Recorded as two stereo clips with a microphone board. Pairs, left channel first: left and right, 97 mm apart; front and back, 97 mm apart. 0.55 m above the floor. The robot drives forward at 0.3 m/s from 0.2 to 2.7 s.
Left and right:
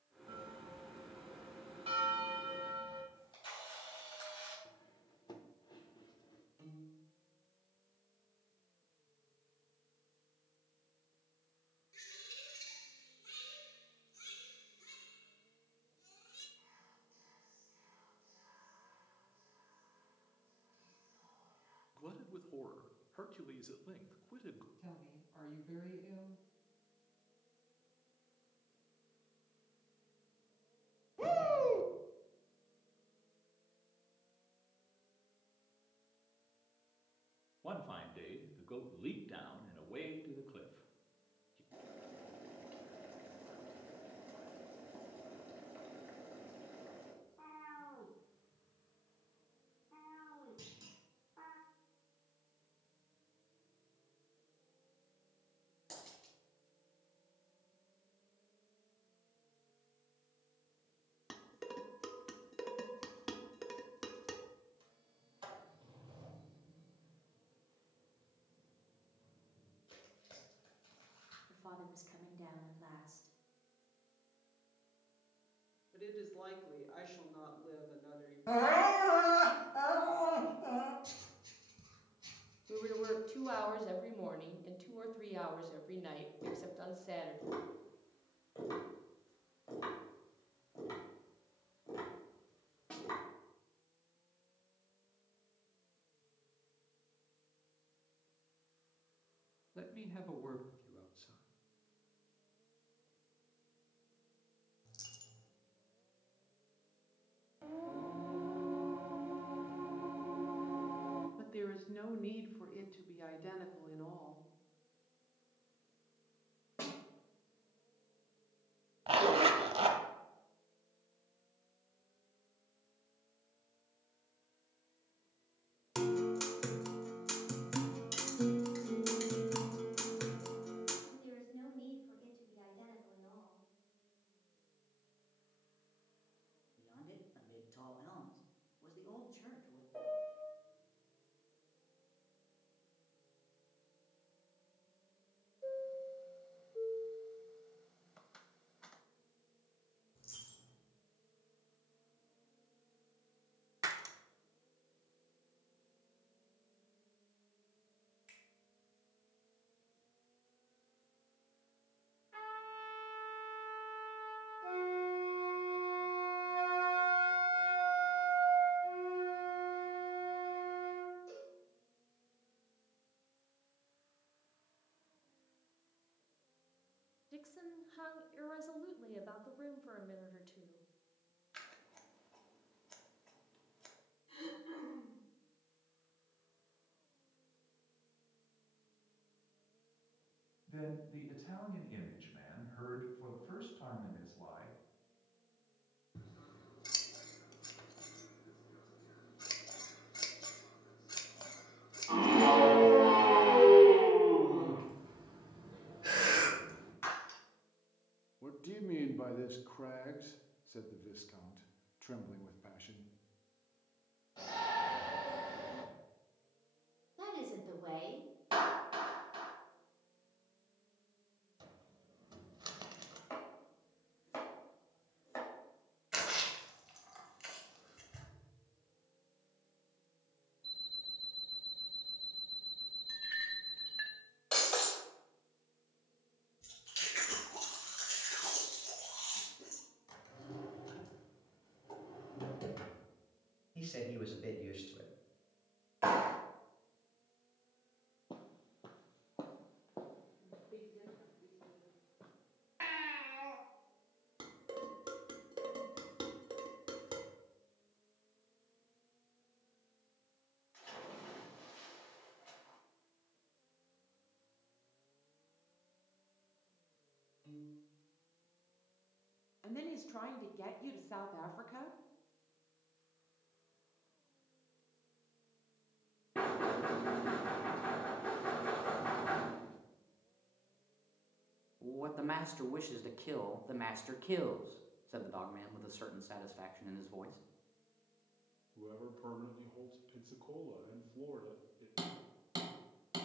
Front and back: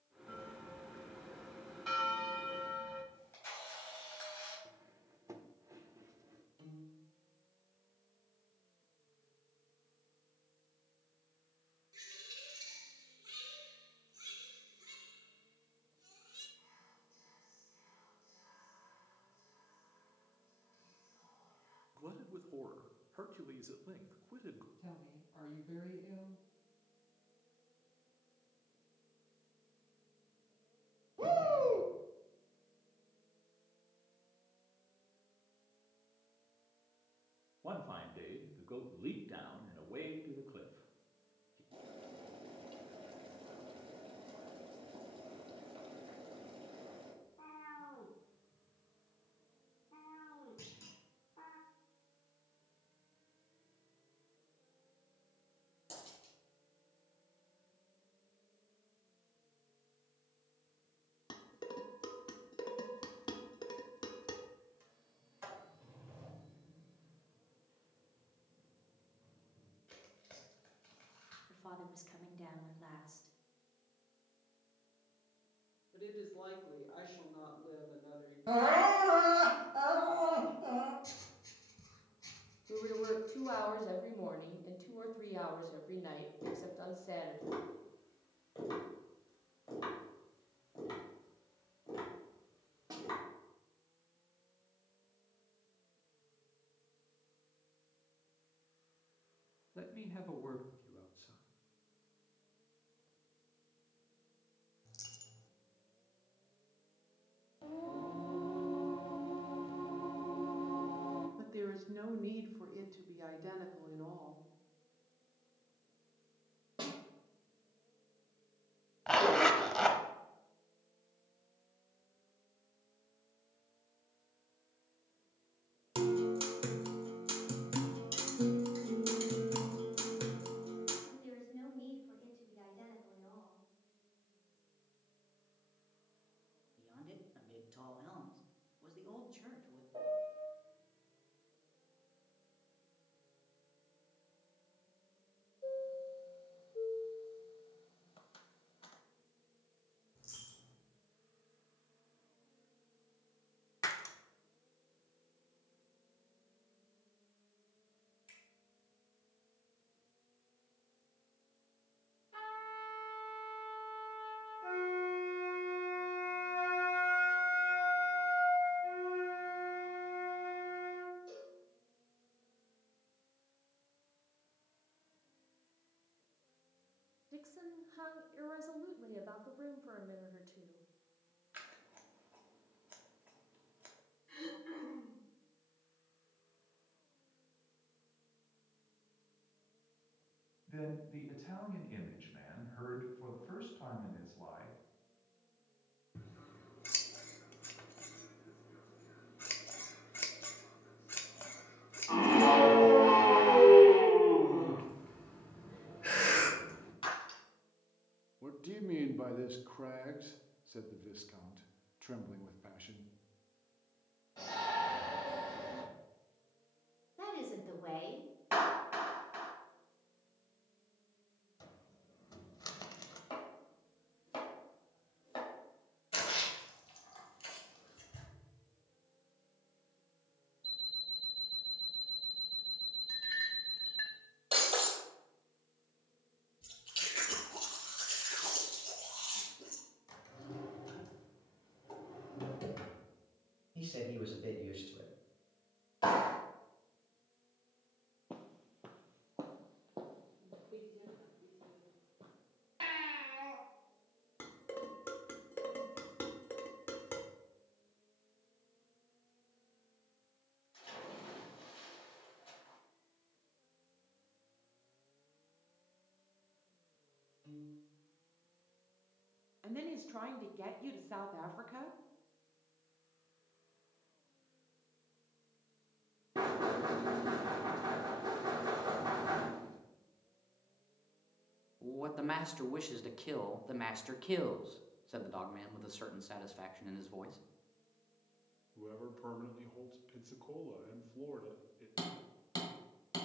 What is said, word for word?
Glutted with horror, Hercules at length quitted. Tell me, are you very ill? One fine day, the goat leaped down and away to the cliff. Her father was coming down at last. But it is likely I shall not live another year. We were to work two hours every morning and two or three hours every night, except on Saturday. Let me have a word with you outside. But there is no need for it to be identical in all. There is no need for it to be identical in all. Beyond it, amid tall elms, was the old church with... Dixon hung irresolutely about the room for a minute or two. Then the Italian image man heard for the first time in his life What do you mean by this, Craggs? Said the Viscount, trembling with passion. That isn't the way. He said he was a bit used to it. Big difference, big difference. And then he's trying to get you to South Africa? What the master wishes to kill, the master kills, said the dogman with a certain satisfaction in his voice. Whoever permanently holds Pensacola and Florida, it...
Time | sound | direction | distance
0.3 | a bell | 70° right | 1.7 m
3.1 | a camera shutter | 65° left | 3.5 m
4.7 | cutlery clinking | 125° left | 0.7 m
6.6 | a piano | 145° right | 1.0 m
11.9 | a bird | 140° left | 1.0 m
16.6 | whispering | 40° right | 0.7 m
21.9 | a man speaking | 160° left | 0.6 m
24.8 | a woman speaking | 5° right | 3.5 m
31.2 | a shout | straight behind | 0.9 m
37.6 | a man speaking | straight behind | 0.7 m
41.7 | boiling | 165° right | 1.6 m
47.2 | a cat meowing | 15° left | 2.5 m
50.6 | a clunk | 50° right | 2.5 m
55.9 | a dropped coin | 5° left | 4 m
61.3 | dishes clattering | straight ahead | 0.7 m
64.8 | a sliding door | 115° right | 1.8 m
69.9 | tearing paper | 75° left | 2.5 m
71.5 | a woman speaking | 80° right | 1.4 m
75.9 | a woman speaking | 5° left | 1.5 m
78.5 | crying | 150° left | 1.2 m
81.0 | writing | 50° right | 1.6 m
82.7 | a woman speaking | straight ahead | 1.1 m
86.4 | tapping | 40° left | 2.5 m
92.9 | a snare drum | 165° left | 1.7 m
99.8 | a man speaking | 30° left | 0.7 m
104.8 | a dropped coin | 50° left | 0.5 m
107.6 | singing | 20° right | 0.9 m
111.4 | a woman speaking | 155° left | 0.9 m
116.8 | a snare drum | 155° left | 1.6 m
119.1 | a zipper | 80° right | 0.8 m
126.0 | a guitar | straight behind | 0.9 m
131.1 | a woman speaking | 60° left | 3 m
136.8 | a man speaking | 105° left | 1.3 m
139.9 | a piano | 170° left | 2.5 m
145.6 | a chime | 10° left | 0.6 m
150.2 | a dropped coin | 75° left | 2.5 m
153.8 | breaking glass | 45° right | 0.7 m
158.3 | a finger snap | 10° right | 2.5 m
162.3 | a trumpet | 20° left | 4 m
164.6 | a flute | 65° right | 2 m
171.3 | a cowbell | 35° left | 3.5 m
177.3 | a woman speaking | straight behind | 0.7 m
181.5 | scissors | 165° left | 1.1 m
184.3 | throat clearing | 80° left | 2.5 m
190.7 | a man speaking | 65° left | 3.5 m
196.2 | scissors | 65° left | 0.7 m
202.1 | a scream | 50° right | 2.0 m
204.8 | breathing | 70° right | 1.5 m
207.0 | breaking glass | 25° left | 1.9 m
208.4 | a man speaking | 130° left | 0.6 m
214.4 | a shout | 50° left | 3.5 m
217.2 | a woman speaking | 60° right | 2 m
218.5 | a clap | 115° right | 2.5 m
221.6 | a cupboard door | 45° right | 0.8 m
223.3 | chopping | 30° left | 2.5 m
226.1 | a splash | 5° right | 1.6 m
230.6 | an alarm clock | straight behind | 1.2 m
233.1 | a clink | 40° right | 0.7 m
234.5 | breaking glass | 175° left | 2.5 m
236.6 | chewing | 30° left | 4 m
240.1 | a drawer | 45° left | 1.5 m
243.8 | a man speaking | 170° left | 2.5 m
246.0 | a clap | 25° right | 2 m
248.3 | footsteps | 75° left | 0.8 m
252.8 | a baby crying | 155° right | 1.5 m
254.4 | dishes clattering | 65° right | 0.9 m
260.7 | a splash | 20° left | 4 m
267.4 | a piano | 135° left | 2 m
269.6 | a woman speaking | 130° left | 0.8 m
276.4 | knocking | 160° left | 1.3 m
281.8 | a man speaking | 100° right | 0.7 m
288.8 | a man speaking | 90° right | 1.3 m
292.0 | hammering | 45° right | 1.5 m